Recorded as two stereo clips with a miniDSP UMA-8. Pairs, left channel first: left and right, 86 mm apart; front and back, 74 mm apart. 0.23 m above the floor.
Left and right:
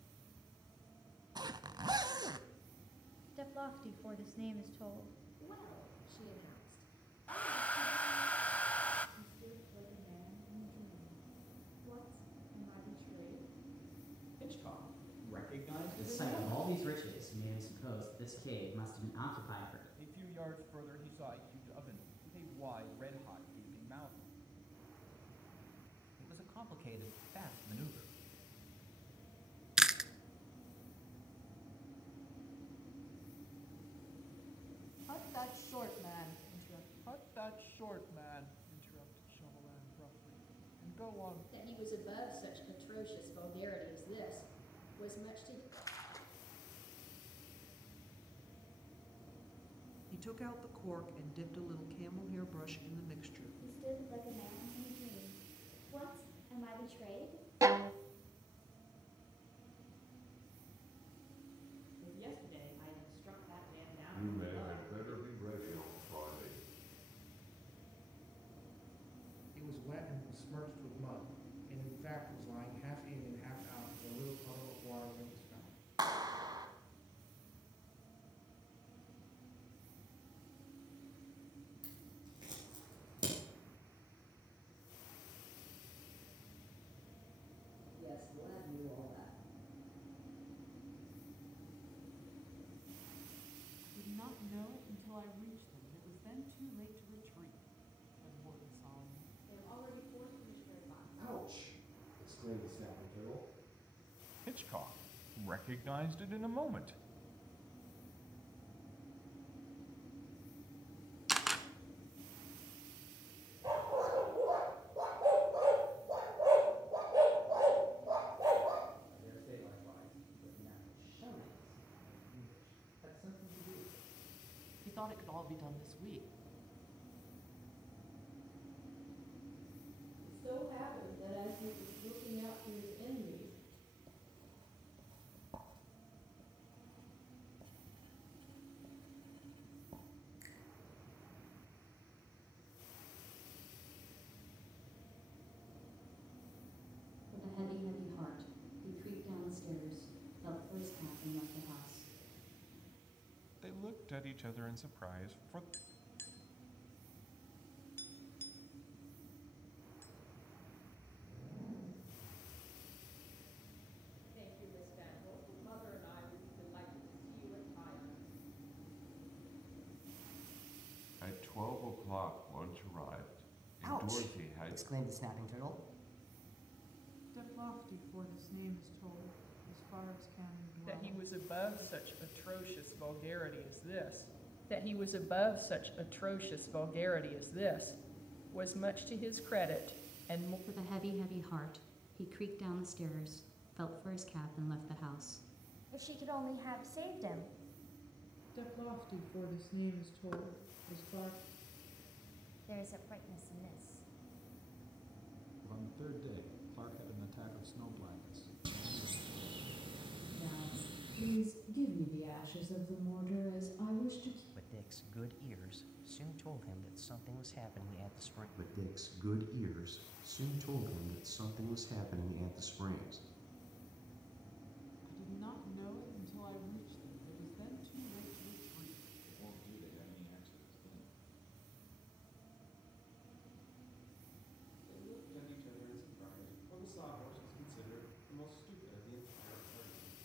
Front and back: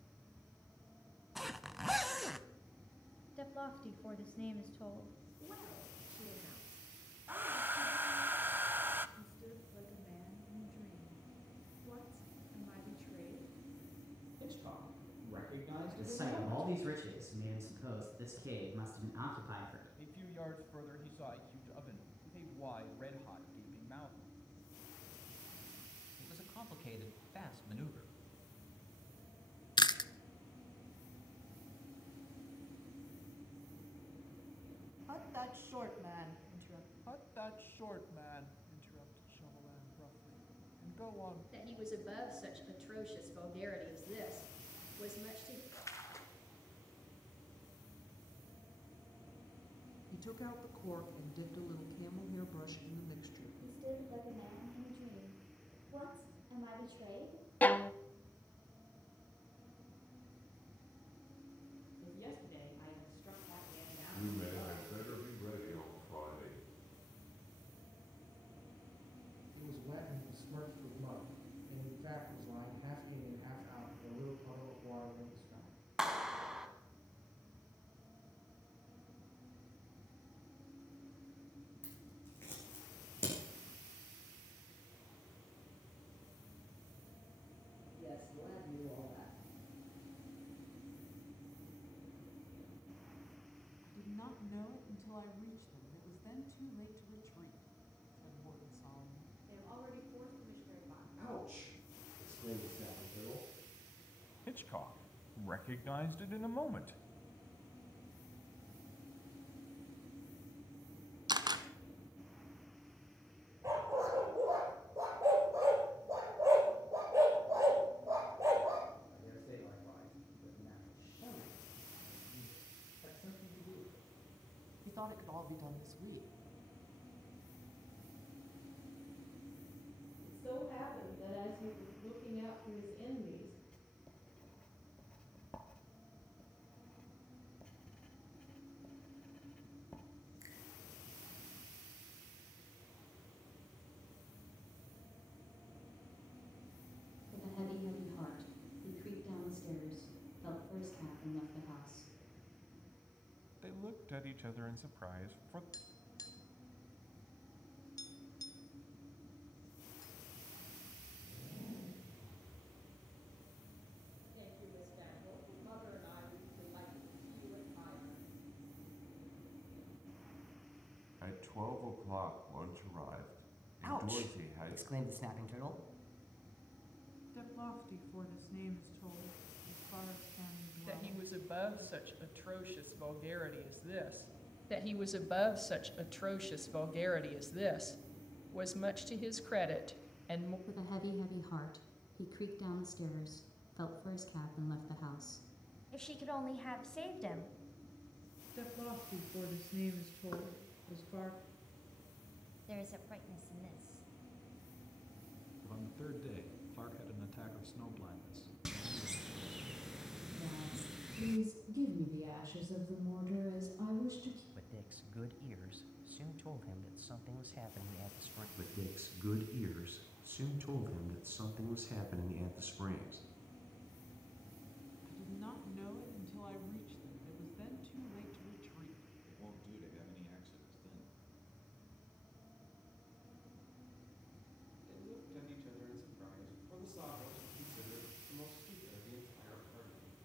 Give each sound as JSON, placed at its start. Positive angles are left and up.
{"t": 1.4, "sound": "a zipper", "azimuth_deg": -90, "distance_m": 0.7}
{"t": 3.4, "sound": "a woman speaking", "azimuth_deg": -35, "distance_m": 1.3}
{"t": 5.4, "sound": "a woman speaking", "azimuth_deg": 110, "distance_m": 3.5}
{"t": 7.3, "sound": "a hair dryer", "azimuth_deg": 150, "distance_m": 0.7}
{"t": 9.2, "sound": "a woman speaking", "azimuth_deg": -90, "distance_m": 3.5}
{"t": 14.4, "sound": "a man speaking", "azimuth_deg": 165, "distance_m": 7.0}
{"t": 16.0, "sound": "a man speaking", "azimuth_deg": 135, "distance_m": 3.5}
{"t": 20.0, "sound": "a man speaking", "azimuth_deg": -45, "distance_m": 1.2}
{"t": 26.2, "sound": "a man speaking", "azimuth_deg": -75, "distance_m": 1.6}
{"t": 29.8, "sound": "chewing", "azimuth_deg": -5, "distance_m": 0.6}
{"t": 35.1, "sound": "a woman speaking", "azimuth_deg": 130, "distance_m": 2.5}
{"t": 37.1, "sound": "a woman speaking", "azimuth_deg": 40, "distance_m": 1.3}
{"t": 41.5, "sound": "a woman speaking", "azimuth_deg": 100, "distance_m": 4.0}
{"t": 45.7, "sound": "a splash", "azimuth_deg": 45, "distance_m": 2.0}
{"t": 50.1, "sound": "a woman speaking", "azimuth_deg": 5, "distance_m": 2.5}
{"t": 53.6, "sound": "a woman speaking", "azimuth_deg": 175, "distance_m": 6.5}
{"t": 57.6, "sound": "a violin", "azimuth_deg": -60, "distance_m": 0.6}
{"t": 62.0, "sound": "a woman speaking", "azimuth_deg": -50, "distance_m": 6.0}
{"t": 64.1, "sound": "a man speaking", "azimuth_deg": -60, "distance_m": 8.0}
{"t": 69.5, "sound": "a man speaking", "azimuth_deg": 175, "distance_m": 5.5}
{"t": 76.0, "sound": "a clap", "azimuth_deg": -100, "distance_m": 1.9}
{"t": 81.8, "sound": "scissors", "azimuth_deg": -60, "distance_m": 8.5}
{"t": 88.0, "sound": "a man speaking", "azimuth_deg": -75, "distance_m": 8.0}
{"t": 93.8, "sound": "a woman speaking", "azimuth_deg": -35, "distance_m": 2.5}
{"t": 99.5, "sound": "a woman speaking", "azimuth_deg": 125, "distance_m": 5.5}
{"t": 101.2, "sound": "a man speaking", "azimuth_deg": -95, "distance_m": 6.0}
{"t": 104.5, "sound": "a man speaking", "azimuth_deg": -35, "distance_m": 1.1}
{"t": 111.3, "sound": "a camera shutter", "azimuth_deg": 180, "distance_m": 1.0}
{"t": 113.6, "sound": "a dog barking", "azimuth_deg": -135, "distance_m": 6.5}
{"t": 119.1, "sound": "a man speaking", "azimuth_deg": -35, "distance_m": 7.0}
{"t": 124.8, "sound": "a woman speaking", "azimuth_deg": -165, "distance_m": 1.9}
{"t": 130.2, "sound": "a woman speaking", "azimuth_deg": -70, "distance_m": 7.0}
{"t": 133.7, "sound": "writing", "azimuth_deg": -75, "distance_m": 1.8}
{"t": 140.4, "sound": "a finger snap", "azimuth_deg": -140, "distance_m": 3.5}
{"t": 147.3, "sound": "a woman speaking", "azimuth_deg": -75, "distance_m": 9.5}
{"t": 153.6, "sound": "a man speaking", "azimuth_deg": -170, "distance_m": 1.0}
{"t": 155.7, "sound": "tapping", "azimuth_deg": 30, "distance_m": 1.1}
{"t": 160.9, "sound": "a whoosh", "azimuth_deg": -20, "distance_m": 5.0}
{"t": 164.3, "sound": "a woman speaking", "azimuth_deg": 155, "distance_m": 6.5}
{"t": 171.2, "sound": "a man speaking", "azimuth_deg": 155, "distance_m": 2.0}
{"t": 173.8, "sound": "a man speaking", "azimuth_deg": -125, "distance_m": 2.0}
{"t": 177.3, "sound": "a woman speaking", "azimuth_deg": -50, "distance_m": 2.5}
{"t": 180.9, "sound": "a woman speaking", "azimuth_deg": 135, "distance_m": 1.5}
{"t": 184.7, "sound": "a woman speaking", "azimuth_deg": 80, "distance_m": 1.0}
{"t": 190.7, "sound": "a woman speaking", "azimuth_deg": -5, "distance_m": 2.5}
{"t": 195.9, "sound": "a woman speaking", "azimuth_deg": -75, "distance_m": 2.0}
{"t": 198.6, "sound": "a woman speaking", "azimuth_deg": 75, "distance_m": 4.0}
{"t": 200.3, "sound": "knocking", "azimuth_deg": -5, "distance_m": 1.7}
{"t": 202.7, "sound": "a woman speaking", "azimuth_deg": 110, "distance_m": 1.0}
{"t": 205.6, "sound": "a man speaking", "azimuth_deg": -75, "distance_m": 2.0}
{"t": 208.7, "sound": "a bird", "azimuth_deg": -95, "distance_m": 1.5}
{"t": 210.4, "sound": "a woman speaking", "azimuth_deg": 140, "distance_m": 6.5}
{"t": 214.6, "sound": "a man speaking", "azimuth_deg": 155, "distance_m": 1.1}
{"t": 218.6, "sound": "a man speaking", "azimuth_deg": -125, "distance_m": 3.0}
{"t": 225.1, "sound": "a woman speaking", "azimuth_deg": 70, "distance_m": 3.0}
{"t": 229.3, "sound": "a man speaking", "azimuth_deg": 85, "distance_m": 5.0}
{"t": 234.9, "sound": "a man speaking", "azimuth_deg": 105, "distance_m": 7.5}